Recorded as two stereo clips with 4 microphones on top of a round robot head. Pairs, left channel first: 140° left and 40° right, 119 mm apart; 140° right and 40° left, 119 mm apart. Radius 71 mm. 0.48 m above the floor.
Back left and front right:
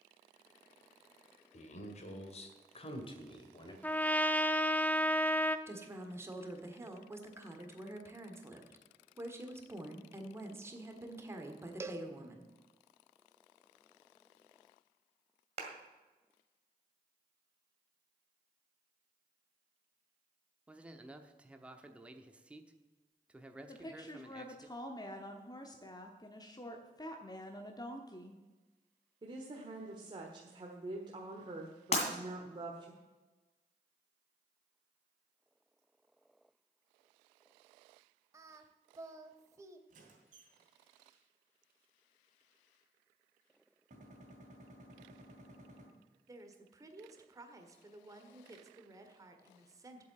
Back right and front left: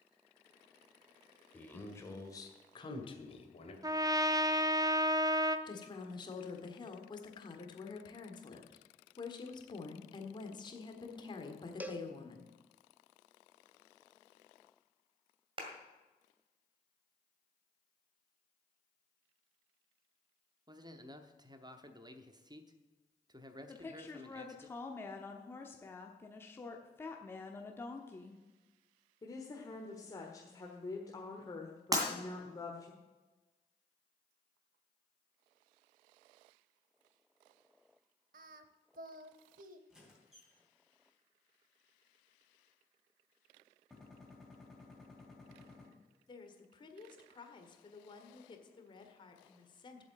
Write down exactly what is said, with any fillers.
The angels come to me whenever. Just round the shoulder of the hill was the cottage where her parents lived, where she was born and whence she had been carried by the beggar woman. Wasn't it enough to have offered the lady his seat? To have rescued her from an accident? The pictures were of a tall man on horseback and a short, fat man on a donkey. It is the hand of such as have lived on earth but have not loved you. There is the prettiest prize for the one who hits the red heart in the center.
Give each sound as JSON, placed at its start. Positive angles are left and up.
{"t": 1.5, "sound": "a man speaking", "azimuth_deg": 145, "distance_m": 1.9}
{"t": 3.8, "sound": "a trumpet", "azimuth_deg": 75, "distance_m": 0.6}
{"t": 5.7, "sound": "a woman speaking", "azimuth_deg": -105, "distance_m": 1.7}
{"t": 11.8, "sound": "a cowbell", "azimuth_deg": -15, "distance_m": 0.9}
{"t": 15.6, "sound": "a clap", "azimuth_deg": -5, "distance_m": 2.0}
{"t": 20.7, "sound": "a man speaking", "azimuth_deg": 30, "distance_m": 0.9}
{"t": 23.7, "sound": "a woman speaking", "azimuth_deg": 165, "distance_m": 1.0}
{"t": 29.2, "sound": "a woman speaking", "azimuth_deg": -85, "distance_m": 1.4}
{"t": 31.9, "sound": "breaking glass", "azimuth_deg": 100, "distance_m": 2.0}
{"t": 38.3, "sound": "singing", "azimuth_deg": 25, "distance_m": 0.8}
{"t": 39.9, "sound": "a squeak", "azimuth_deg": -45, "distance_m": 3.0}
{"t": 43.9, "sound": "a gunshot", "azimuth_deg": -50, "distance_m": 3.0}
{"t": 46.3, "sound": "a woman speaking", "azimuth_deg": -95, "distance_m": 1.6}